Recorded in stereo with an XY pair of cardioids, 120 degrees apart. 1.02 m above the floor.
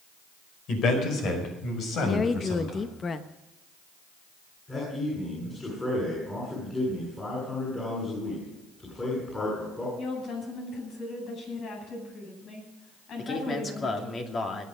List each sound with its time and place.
0.7 s a man speaking: 60° left, 5 m
2.0 s a woman speaking: 30° left, 0.8 m
4.7 s a man speaking: 20° left, 10 m
10.0 s a woman speaking: 50° left, 9 m
13.2 s a man speaking: 35° left, 2.5 m